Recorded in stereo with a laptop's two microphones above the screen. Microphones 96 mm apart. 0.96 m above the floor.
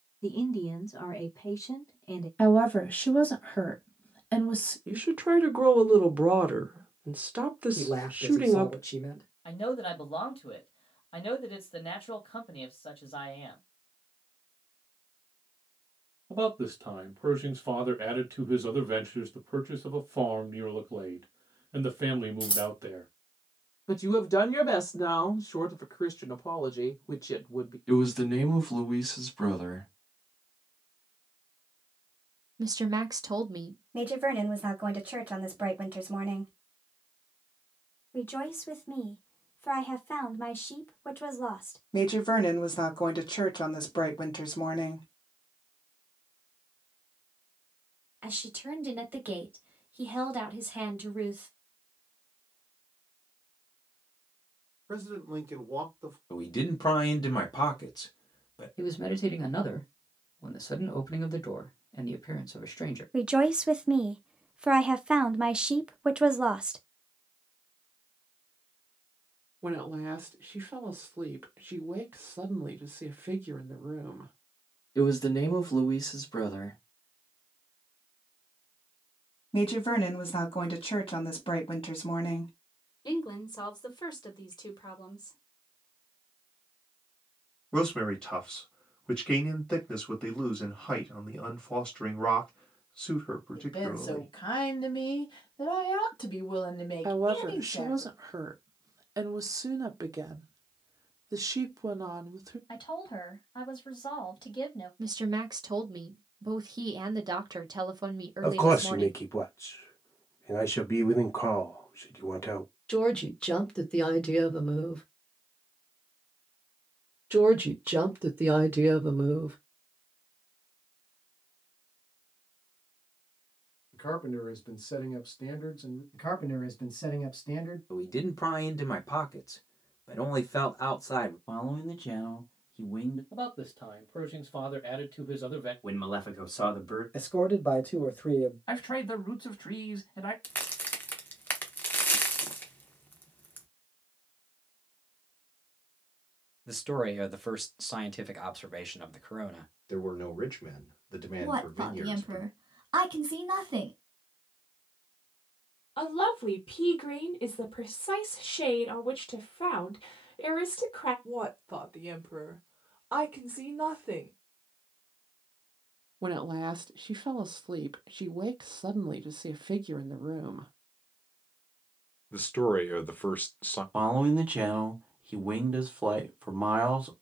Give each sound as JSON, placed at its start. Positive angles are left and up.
{"t": 0.2, "sound": "a woman speaking", "side_deg": 35, "distance_m": 0.7}
{"t": 2.4, "sound": "a woman speaking", "side_deg": 15, "distance_m": 1.1}
{"t": 4.9, "sound": "a woman speaking", "side_deg": -15, "distance_m": 0.8}
{"t": 7.8, "sound": "a man speaking", "side_deg": 30, "distance_m": 1.0}
{"t": 9.4, "sound": "a man speaking", "side_deg": 75, "distance_m": 1.1}
{"t": 16.3, "sound": "a man speaking", "side_deg": -30, "distance_m": 1.3}
{"t": 22.4, "sound": "scissors", "side_deg": 60, "distance_m": 0.6}
{"t": 23.9, "sound": "a woman speaking", "side_deg": 35, "distance_m": 0.6}
{"t": 27.9, "sound": "a man speaking", "side_deg": 0, "distance_m": 1.1}
{"t": 32.6, "sound": "a woman speaking", "side_deg": -40, "distance_m": 0.6}
{"t": 33.9, "sound": "a woman speaking", "side_deg": -20, "distance_m": 1.0}
{"t": 38.1, "sound": "a woman speaking", "side_deg": 25, "distance_m": 0.9}
{"t": 41.9, "sound": "a woman speaking", "side_deg": 50, "distance_m": 0.9}
{"t": 48.2, "sound": "a woman speaking", "side_deg": -20, "distance_m": 1.2}
{"t": 54.9, "sound": "a man speaking", "side_deg": -30, "distance_m": 1.0}
{"t": 56.3, "sound": "a man speaking", "side_deg": 45, "distance_m": 0.7}
{"t": 58.8, "sound": "a man speaking", "side_deg": 40, "distance_m": 1.3}
{"t": 63.1, "sound": "a woman speaking", "side_deg": -10, "distance_m": 0.5}
{"t": 69.6, "sound": "a woman speaking", "side_deg": -20, "distance_m": 1.0}
{"t": 75.0, "sound": "a man speaking", "side_deg": 40, "distance_m": 0.9}
{"t": 79.5, "sound": "a woman speaking", "side_deg": 65, "distance_m": 1.2}
{"t": 83.0, "sound": "a woman speaking", "side_deg": 45, "distance_m": 1.1}
{"t": 87.7, "sound": "a man speaking", "side_deg": 10, "distance_m": 1.1}
{"t": 93.5, "sound": "a woman speaking", "side_deg": 55, "distance_m": 1.3}
{"t": 97.0, "sound": "a woman speaking", "side_deg": -35, "distance_m": 0.7}
{"t": 102.7, "sound": "a woman speaking", "side_deg": 55, "distance_m": 1.4}
{"t": 105.0, "sound": "a woman speaking", "side_deg": -45, "distance_m": 0.5}
{"t": 108.4, "sound": "a man speaking", "side_deg": 30, "distance_m": 0.7}
{"t": 112.9, "sound": "a woman speaking", "side_deg": 10, "distance_m": 0.8}
{"t": 117.3, "sound": "a woman speaking", "side_deg": -25, "distance_m": 0.8}
{"t": 123.9, "sound": "a man speaking", "side_deg": 45, "distance_m": 0.9}
{"t": 126.1, "sound": "a man speaking", "side_deg": 50, "distance_m": 1.5}
{"t": 127.9, "sound": "a man speaking", "side_deg": 35, "distance_m": 0.5}
{"t": 131.5, "sound": "a man speaking", "side_deg": 35, "distance_m": 0.5}
{"t": 133.3, "sound": "a man speaking", "side_deg": 35, "distance_m": 0.9}
{"t": 135.8, "sound": "a man speaking", "side_deg": 40, "distance_m": 1.5}
{"t": 137.1, "sound": "a man speaking", "side_deg": 20, "distance_m": 1.1}
{"t": 138.7, "sound": "a man speaking", "side_deg": 55, "distance_m": 1.5}
{"t": 140.4, "sound": "a crack", "side_deg": 20, "distance_m": 0.5}
{"t": 146.7, "sound": "a man speaking", "side_deg": 0, "distance_m": 0.5}
{"t": 149.9, "sound": "a man speaking", "side_deg": 50, "distance_m": 1.3}
{"t": 151.4, "sound": "a woman speaking", "side_deg": -45, "distance_m": 1.3}
{"t": 156.0, "sound": "a woman speaking", "side_deg": 70, "distance_m": 1.0}
{"t": 161.2, "sound": "a woman speaking", "side_deg": -25, "distance_m": 0.9}
{"t": 166.2, "sound": "a woman speaking", "side_deg": -50, "distance_m": 0.5}
{"t": 172.3, "sound": "a man speaking", "side_deg": 20, "distance_m": 0.7}
{"t": 173.9, "sound": "a man speaking", "side_deg": -15, "distance_m": 0.8}